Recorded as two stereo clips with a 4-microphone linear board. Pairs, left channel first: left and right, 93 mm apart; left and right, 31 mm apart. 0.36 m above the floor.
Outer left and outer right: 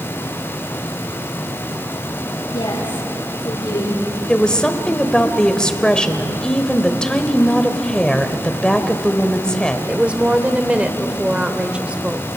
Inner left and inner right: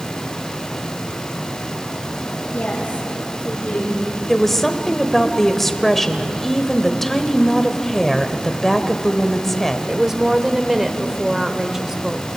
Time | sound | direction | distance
2.5 | a woman speaking | 65° left (ahead or behind) | 7 m
4.3 | a woman speaking | 10° left (ahead or behind) | 1.3 m
9.9 | a woman speaking | 15° right (ahead or behind) | 1.2 m